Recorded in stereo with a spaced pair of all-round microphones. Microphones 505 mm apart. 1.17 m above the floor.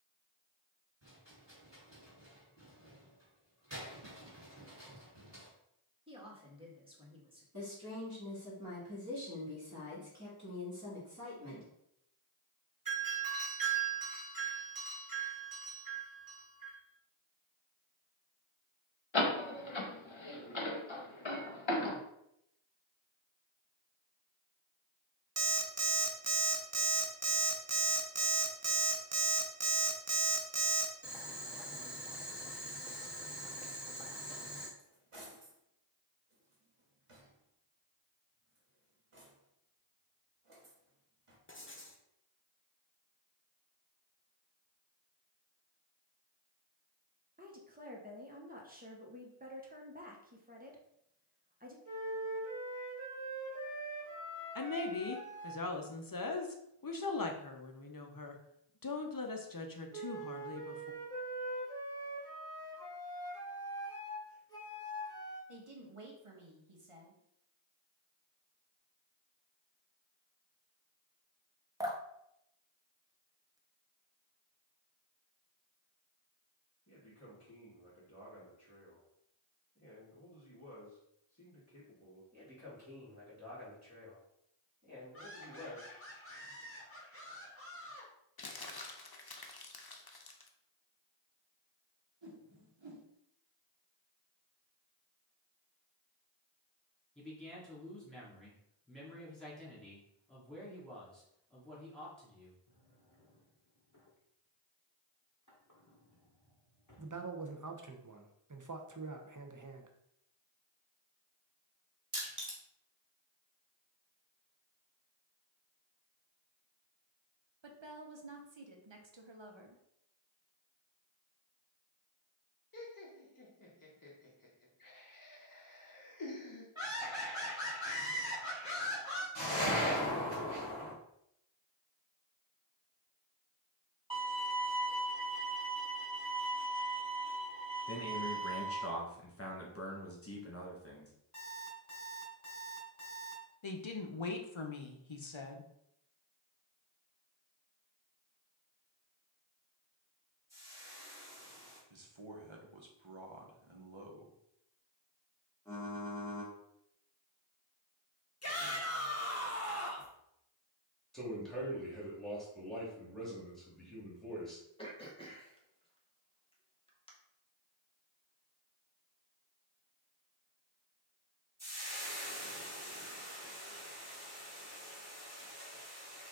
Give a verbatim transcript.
He often did this when he was... The strangeness of my position, besides, kept me in some excitement. I declare, Billy, I'm not sure but we'd better turn back, he fretted. I de- And maybe, as Allison says, we shall like her when we know her. Don't let us judge her too hardly before. They didn't wait for me, he said. He had become keen, like a dog on the trail. And, old as he was, seemed incapable of... He had become keen, like a dog on the trail. And, old as he was... He began to lose memory, memory of his identity, of where he was, of what he ought to do. The battle was an obstinate one, and fought throughout hand to hand. But Belle was not seated next to her lover. Then Avery branched off and found that Byrne was deep in other things. They didn't wait for me, he said. His forehead was broad and low. So entirely had it lost the life and resonance of the human voice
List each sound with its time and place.
1.0 s a rattle: 40° right (ahead or behind), 2.5 m
6.1 s a woman speaking: 10° right (ahead or behind), 1.5 m
7.5 s a woman speaking: 35° right (ahead or behind), 2 m
12.8 s a doorbell: 40° right (ahead or behind), 2 m
19.1 s a door slam: 65° left (ahead or behind), 0.9 m
25.4 s an alarm clock: 35° right (ahead or behind), 0.5 m
31.0 s boiling: centre (ahead or behind), 1.3 m
34.8 s cutlery clinking: 80° right, 1.2 m
41.5 s writing: 25° left (ahead or behind), 0.9 m
47.4 s a woman speaking: 15° right (ahead or behind), 1.0 m
51.9 s a flute: 35° right (ahead or behind), 1.4 m
54.5 s a woman speaking: 40° left (ahead or behind), 0.7 m
59.9 s a flute: 5° left (ahead or behind), 1.1 m
65.5 s a woman speaking: 85° right, 1.3 m
71.8 s dripping: 10° right (ahead or behind), 0.6 m
76.9 s a man speaking: 30° left (ahead or behind), 1.3 m
82.3 s a man speaking: 30° right (ahead or behind), 2.5 m
85.1 s laughter: 25° left (ahead or behind), 1.8 m
88.4 s crumpling: 50° left (ahead or behind), 0.6 m
92.2 s a whoosh: 60° right (ahead or behind), 1.1 m
97.2 s a man speaking: centre (ahead or behind), 2 m
102.7 s a drawer: 35° left (ahead or behind), 1.3 m
107.0 s a man speaking: 40° right (ahead or behind), 0.7 m
112.1 s crushing: 50° right (ahead or behind), 1.7 m
117.6 s a woman speaking: 60° right (ahead or behind), 0.9 m
122.7 s laughter: 40° left (ahead or behind), 1.0 m
126.8 s laughter: 10° right (ahead or behind), 1.4 m
129.3 s a whoosh: 45° right (ahead or behind), 2 m
134.1 s a violin: 10° right (ahead or behind), 2.5 m
137.9 s a man speaking: 25° left (ahead or behind), 1.2 m
141.3 s an alarm clock: 40° left (ahead or behind), 2 m
143.6 s a woman speaking: 65° left (ahead or behind), 0.7 m
150.5 s frying: 5° right (ahead or behind), 2.5 m
151.9 s a man speaking: 65° right (ahead or behind), 1.1 m
155.7 s typing on a keyboard: 5° left (ahead or behind), 1.5 m
158.4 s a shout: 30° left (ahead or behind), 1.3 m
161.1 s a man speaking: centre (ahead or behind), 1.6 m
164.8 s throat clearing: 10° left (ahead or behind), 0.8 m
171.6 s frying: 30° right (ahead or behind), 2 m